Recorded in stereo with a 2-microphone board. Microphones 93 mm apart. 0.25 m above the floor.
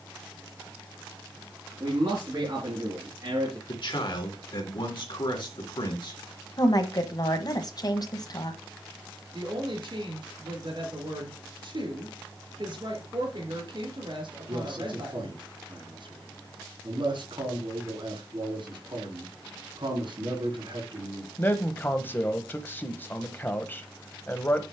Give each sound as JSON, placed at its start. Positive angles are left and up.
{"t": 1.8, "sound": "a man speaking", "side_deg": -50, "distance_m": 3.5}
{"t": 3.7, "sound": "a man speaking", "side_deg": 60, "distance_m": 3.0}
{"t": 6.6, "sound": "a woman speaking", "side_deg": 45, "distance_m": 1.2}
{"t": 9.3, "sound": "a woman speaking", "side_deg": -50, "distance_m": 4.5}
{"t": 14.5, "sound": "a man speaking", "side_deg": -60, "distance_m": 3.0}
{"t": 21.4, "sound": "a man speaking", "side_deg": 20, "distance_m": 1.0}